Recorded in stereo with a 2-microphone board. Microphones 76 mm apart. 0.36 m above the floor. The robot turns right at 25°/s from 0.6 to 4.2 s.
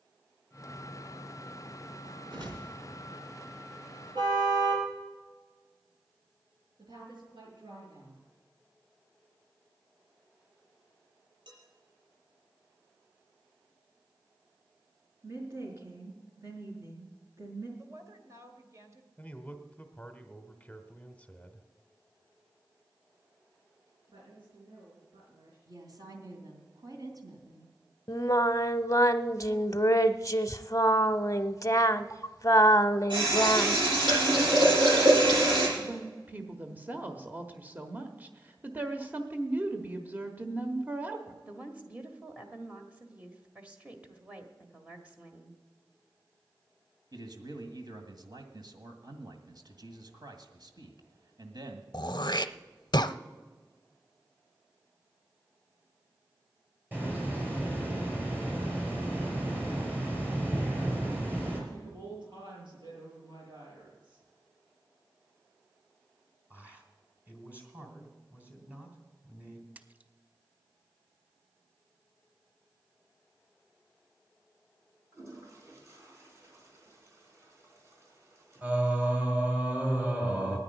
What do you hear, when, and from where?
2.3 s a whoosh: 70° right (ahead or behind), 4 m; by 2.7 s 60° right (ahead or behind), 4 m
4.2 s a car horn: 65° right (ahead or behind), 3.5 m
6.8 s a woman speaking: 75° right (ahead or behind), 7 m
11.5 s dishes clattering: 70° right (ahead or behind), 6.5 m
15.2 s a woman speaking: 40° right (ahead or behind), 4 m
17.8 s a woman speaking: 40° right (ahead or behind), 1.8 m
19.2 s a man speaking: 15° left (ahead or behind), 1.1 m
24.1 s a woman speaking: 70° right (ahead or behind), 4.5 m
25.7 s a woman speaking: 55° right (ahead or behind), 3 m
28.1 s singing: 45° left (ahead or behind), 0.5 m
33.1 s a running tap: 80° right, 8 m
35.8 s a woman speaking: 25° right (ahead or behind), 1.1 m
41.4 s a woman speaking: 15° right (ahead or behind), 1.5 m
47.1 s a man speaking: 60° right (ahead or behind), 1.8 m
51.9 s throat clearing: 65° left (ahead or behind), 0.5 m
56.9 s a hiss: 25° right (ahead or behind), 5 m
61.7 s a woman speaking: 75° right (ahead or behind), 8 m
66.5 s a man speaking: 20° right (ahead or behind), 3 m
69.8 s a splash: 20° right (ahead or behind), 0.6 m
75.1 s a toilet flushing: 40° right (ahead or behind), 3.5 m
78.6 s singing: 20° right (ahead or behind), 1.8 m